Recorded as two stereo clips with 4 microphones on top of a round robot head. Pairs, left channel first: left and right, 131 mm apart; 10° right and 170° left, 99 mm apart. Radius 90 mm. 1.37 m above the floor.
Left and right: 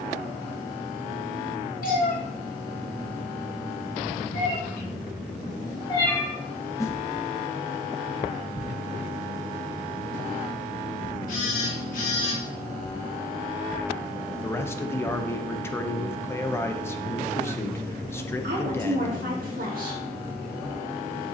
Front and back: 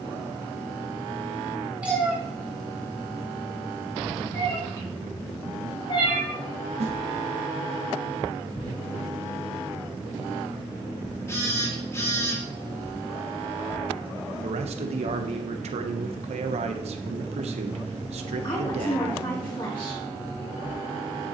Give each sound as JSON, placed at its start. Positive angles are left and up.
{"t": 1.8, "sound": "a cat meowing", "azimuth_deg": 95, "distance_m": 3.0}
{"t": 6.8, "sound": "a snare drum", "azimuth_deg": 160, "distance_m": 1.6}
{"t": 11.3, "sound": "a phone buzzing", "azimuth_deg": 55, "distance_m": 2.5}
{"t": 14.4, "sound": "a man speaking", "azimuth_deg": 160, "distance_m": 1.0}
{"t": 18.4, "sound": "a woman speaking", "azimuth_deg": -65, "distance_m": 3.0}